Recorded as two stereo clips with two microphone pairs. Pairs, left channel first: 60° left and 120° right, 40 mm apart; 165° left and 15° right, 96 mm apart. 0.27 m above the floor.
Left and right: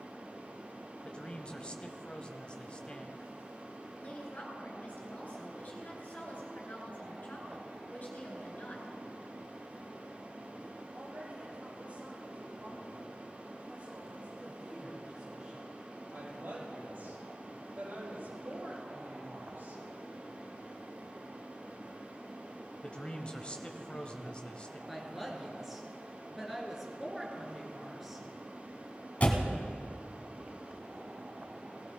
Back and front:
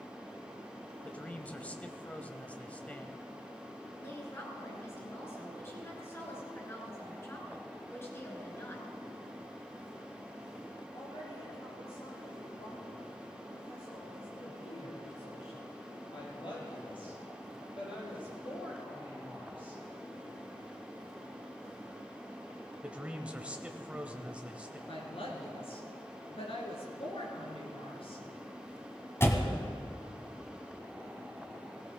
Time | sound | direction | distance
1.0 | a man speaking | 105° left | 1.1 m
4.0 | a woman speaking | 105° left | 4 m
10.9 | a woman speaking | 175° right | 6.5 m
14.4 | a man speaking | 170° left | 7.5 m
16.1 | a woman speaking | 160° right | 7 m
22.8 | a man speaking | 50° left | 0.9 m
24.9 | a woman speaking | 150° left | 3.5 m
29.2 | a door slam | 105° left | 1.6 m